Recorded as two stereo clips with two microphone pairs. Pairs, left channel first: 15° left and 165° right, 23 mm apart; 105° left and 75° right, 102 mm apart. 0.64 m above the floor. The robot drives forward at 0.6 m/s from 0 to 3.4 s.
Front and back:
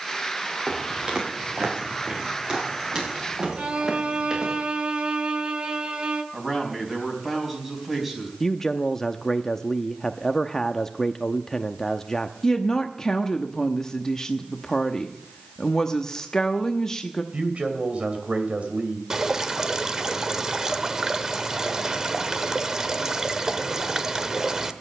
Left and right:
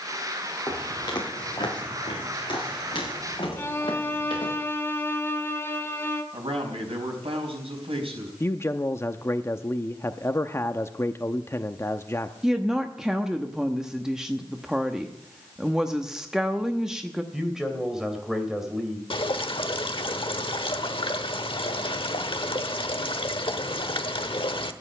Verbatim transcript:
Around me there were thousands of faces. Few generals as great as Lee have ever had as great a lieutenant as Jack. He had not counted upon this addition to the party, and was as scowling as she could. Few generals as great as Lee.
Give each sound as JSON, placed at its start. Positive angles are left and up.
{"t": 0.7, "sound": "footsteps", "azimuth_deg": 150, "distance_m": 7.0}
{"t": 3.6, "sound": "a violin", "azimuth_deg": 175, "distance_m": 1.3}
{"t": 6.3, "sound": "a man speaking", "azimuth_deg": -85, "distance_m": 4.5}
{"t": 8.4, "sound": "a man speaking", "azimuth_deg": 60, "distance_m": 0.6}
{"t": 12.4, "sound": "a woman speaking", "azimuth_deg": 0, "distance_m": 0.9}
{"t": 17.3, "sound": "a man speaking", "azimuth_deg": -155, "distance_m": 2.5}
{"t": 19.1, "sound": "dripping", "azimuth_deg": 135, "distance_m": 0.8}